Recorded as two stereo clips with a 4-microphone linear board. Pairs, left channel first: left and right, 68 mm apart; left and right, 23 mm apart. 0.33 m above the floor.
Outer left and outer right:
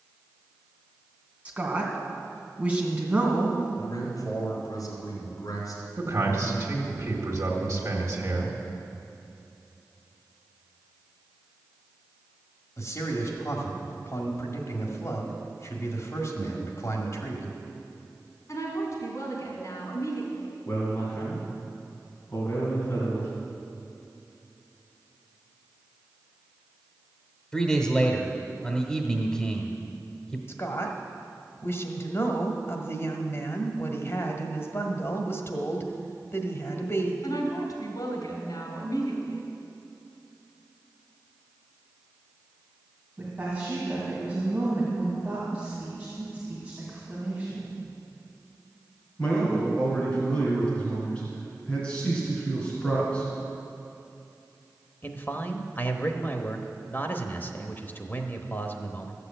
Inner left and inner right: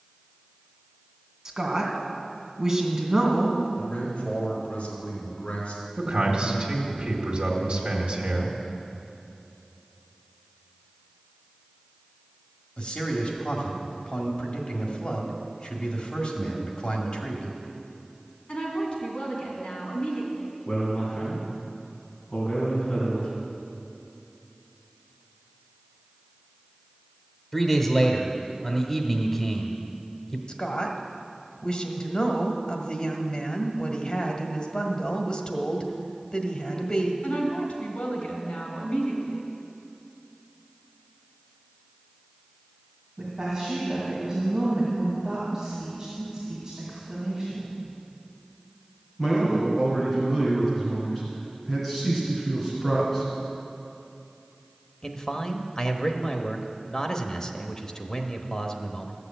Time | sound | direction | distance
1.4 | a woman speaking | 20° right (ahead or behind) | 2.5 m
3.8 | a man speaking | 65° left (ahead or behind) | 3.5 m
6.0 | a man speaking | 50° right (ahead or behind) | 1.9 m
12.8 | a man speaking | 50° left (ahead or behind) | 1.9 m
18.5 | a woman speaking | 50° left (ahead or behind) | 3 m
20.7 | a man speaking | 35° left (ahead or behind) | 3 m
27.5 | a man speaking | 10° left (ahead or behind) | 1.1 m
30.5 | a woman speaking | 40° left (ahead or behind) | 1.4 m
37.2 | a woman speaking | 65° left (ahead or behind) | 3 m
43.2 | a woman speaking | 20° right (ahead or behind) | 2.5 m
49.2 | a man speaking | 15° left (ahead or behind) | 3 m
55.0 | a man speaking | 30° left (ahead or behind) | 0.9 m